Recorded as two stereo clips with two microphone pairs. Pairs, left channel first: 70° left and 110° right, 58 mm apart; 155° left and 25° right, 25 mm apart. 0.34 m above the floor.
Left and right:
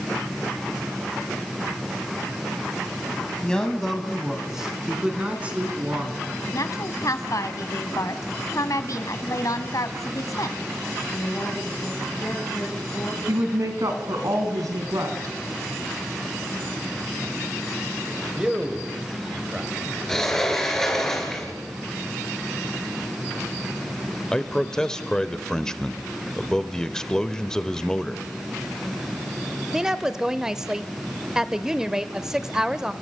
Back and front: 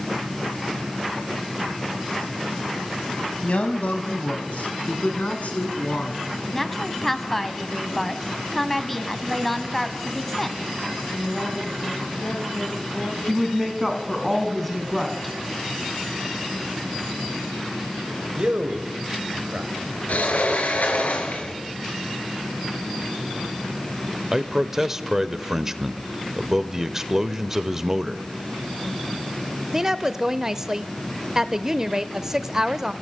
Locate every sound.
3.4 s a man speaking: 140° left, 1.9 m; by 6.5 s 170° right, 3.5 m
6.5 s a woman speaking: 75° left, 1.9 m
11.1 s a woman speaking: 120° left, 3 m
13.3 s a woman speaking: 110° right, 4 m
18.4 s a man speaking: 45° right, 1.7 m
20.1 s a sliding door: 150° left, 5 m
24.3 s a man speaking: 5° left, 0.9 m
29.7 s a woman speaking: 50° right, 0.8 m